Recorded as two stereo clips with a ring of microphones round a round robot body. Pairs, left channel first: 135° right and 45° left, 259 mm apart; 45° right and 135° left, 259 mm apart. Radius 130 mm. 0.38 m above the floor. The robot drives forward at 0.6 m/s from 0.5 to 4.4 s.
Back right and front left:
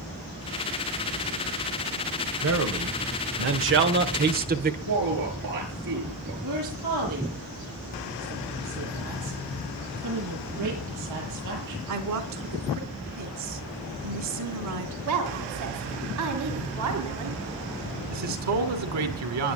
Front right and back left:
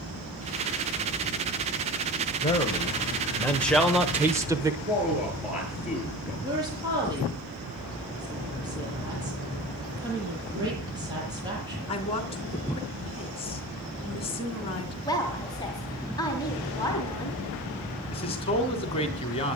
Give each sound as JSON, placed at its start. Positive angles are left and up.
{"t": 2.4, "sound": "a man speaking", "azimuth_deg": 20, "distance_m": 1.9}
{"t": 4.9, "sound": "a man speaking", "azimuth_deg": 50, "distance_m": 7.0}
{"t": 6.4, "sound": "a woman speaking", "azimuth_deg": 60, "distance_m": 9.0}
{"t": 11.9, "sound": "a woman speaking", "azimuth_deg": 25, "distance_m": 2.5}
{"t": 15.1, "sound": "a woman speaking", "azimuth_deg": 30, "distance_m": 3.0}
{"t": 18.1, "sound": "a man speaking", "azimuth_deg": 25, "distance_m": 3.0}